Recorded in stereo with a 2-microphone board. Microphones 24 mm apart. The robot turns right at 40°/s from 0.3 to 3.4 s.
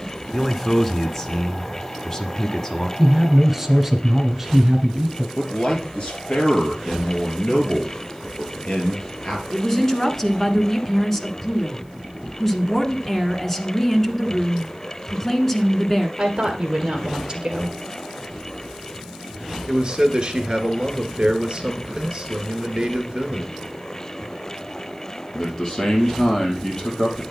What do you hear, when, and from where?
0.3 s a man speaking: centre (ahead or behind), 1.1 m; by 2.9 s 20° left (ahead or behind), 1.1 m
3.0 s a man speaking: 5° right (ahead or behind), 1.6 m; by 5.3 s 10° right (ahead or behind), 1.6 m
5.4 s a man speaking: 50° left (ahead or behind), 3 m
9.5 s a woman speaking: 15° left (ahead or behind), 1.2 m
16.2 s a woman speaking: 40° right (ahead or behind), 1.9 m
19.7 s a man speaking: 35° right (ahead or behind), 1.5 m
25.3 s a man speaking: 25° left (ahead or behind), 3 m